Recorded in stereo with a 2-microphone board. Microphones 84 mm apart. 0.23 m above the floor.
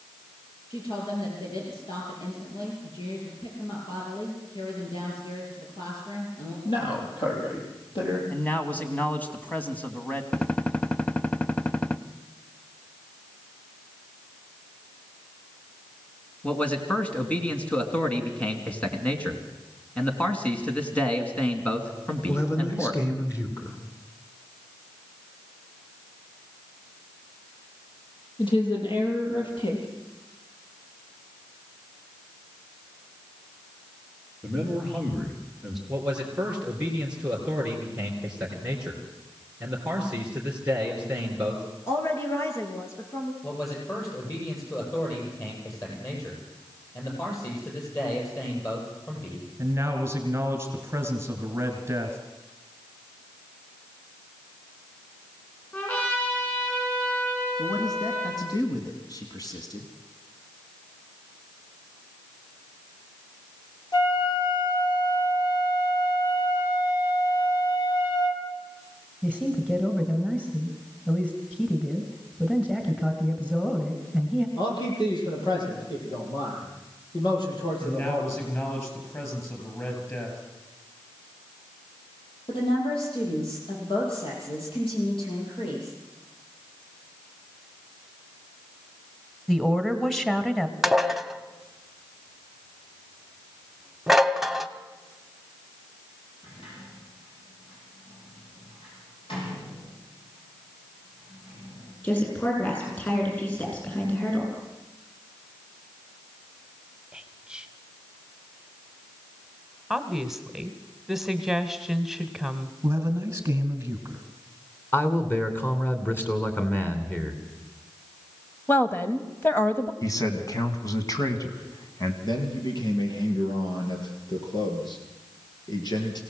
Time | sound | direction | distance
0.7 | a woman speaking | 75° left (ahead or behind) | 5 m
6.7 | a man speaking | 65° left (ahead or behind) | 6.5 m
8.3 | a man speaking | 20° left (ahead or behind) | 2.0 m
10.3 | a gunshot | 15° left (ahead or behind) | 0.6 m
16.4 | a man speaking | 15° left (ahead or behind) | 2.5 m
22.3 | a man speaking | 35° left (ahead or behind) | 3 m
28.4 | a woman speaking | 75° left (ahead or behind) | 5 m
34.4 | a man speaking | 5° right (ahead or behind) | 4.5 m
35.9 | a man speaking | 15° right (ahead or behind) | 4 m
41.9 | a woman speaking | 30° left (ahead or behind) | 4 m
43.4 | a man speaking | 40° left (ahead or behind) | 7.5 m
49.6 | a man speaking | 30° right (ahead or behind) | 2.5 m
55.7 | a trumpet | 25° left (ahead or behind) | 6.5 m
57.6 | a man speaking | 50° left (ahead or behind) | 1.8 m
63.9 | a flute | 65° left (ahead or behind) | 4 m
69.2 | a man speaking | 10° left (ahead or behind) | 1.9 m
74.6 | a man speaking | 55° left (ahead or behind) | 6.5 m
77.8 | a man speaking | 30° left (ahead or behind) | 6 m
82.5 | a woman speaking | 80° left | 8.5 m
89.5 | a woman speaking | 5° left (ahead or behind) | 1.5 m
90.8 | dishes clattering | 5° right (ahead or behind) | 0.8 m
96.4 | a sliding door | 80° left | 6.5 m
102.0 | a woman speaking | 25° left (ahead or behind) | 8 m
107.1 | whispering | 10° right (ahead or behind) | 1.0 m
109.9 | a woman speaking | 5° right (ahead or behind) | 1.2 m
112.8 | a man speaking | 30° right (ahead or behind) | 2.5 m
114.9 | a man speaking | 25° left (ahead or behind) | 2.5 m
118.7 | a woman speaking | 25° left (ahead or behind) | 1.0 m
120.0 | a man speaking | 45° left (ahead or behind) | 1.8 m
122.2 | a man speaking | 55° left (ahead or behind) | 4 m